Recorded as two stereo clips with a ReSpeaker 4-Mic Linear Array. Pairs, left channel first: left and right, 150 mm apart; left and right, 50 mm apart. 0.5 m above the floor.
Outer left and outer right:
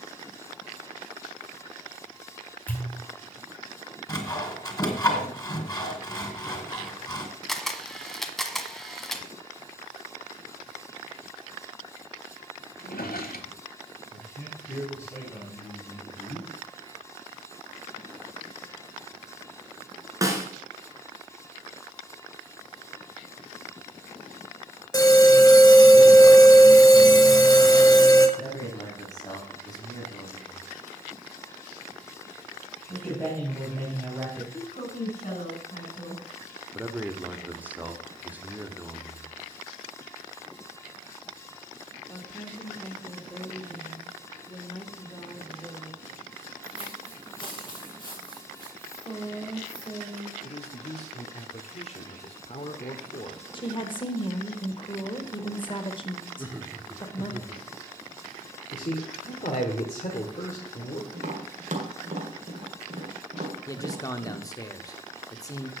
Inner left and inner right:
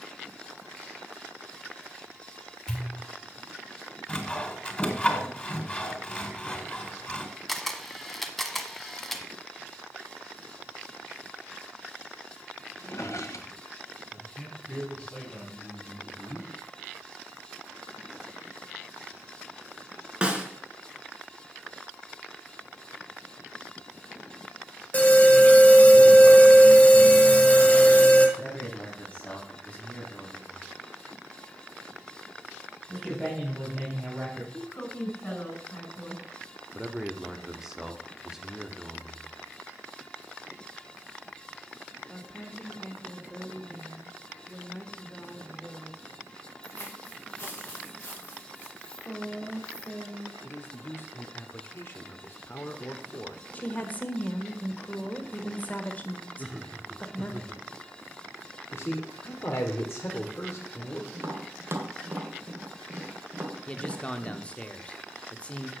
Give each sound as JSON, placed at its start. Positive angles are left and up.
{"t": 2.7, "sound": "a pop", "side_deg": 10, "distance_m": 1.8}
{"t": 4.1, "sound": "sawing", "side_deg": 25, "distance_m": 2.0}
{"t": 7.5, "sound": "a camera shutter", "side_deg": 0, "distance_m": 1.1}
{"t": 12.8, "sound": "a drawer", "side_deg": 80, "distance_m": 1.2}
{"t": 14.1, "sound": "a man speaking", "side_deg": 15, "distance_m": 4.5}
{"t": 20.2, "sound": "a snare drum", "side_deg": -20, "distance_m": 1.8}
{"t": 24.9, "sound": "an alarm", "side_deg": 25, "distance_m": 1.3}
{"t": 28.4, "sound": "a man speaking", "side_deg": 25, "distance_m": 3.5}
{"t": 32.9, "sound": "a man speaking", "side_deg": -10, "distance_m": 3.5}
{"t": 34.5, "sound": "a woman speaking", "side_deg": 45, "distance_m": 6.0}
{"t": 36.8, "sound": "a man speaking", "side_deg": -10, "distance_m": 1.0}
{"t": 42.1, "sound": "a woman speaking", "side_deg": 20, "distance_m": 1.6}
{"t": 46.6, "sound": "footsteps", "side_deg": 40, "distance_m": 3.5}
{"t": 48.8, "sound": "a woman speaking", "side_deg": 15, "distance_m": 2.5}
{"t": 50.4, "sound": "a man speaking", "side_deg": 45, "distance_m": 1.2}
{"t": 53.5, "sound": "a woman speaking", "side_deg": 35, "distance_m": 1.5}
{"t": 56.4, "sound": "laughter", "side_deg": -15, "distance_m": 1.2}
{"t": 58.7, "sound": "a man speaking", "side_deg": 45, "distance_m": 1.5}
{"t": 61.1, "sound": "tapping", "side_deg": -55, "distance_m": 1.6}
{"t": 63.7, "sound": "a man speaking", "side_deg": 20, "distance_m": 1.0}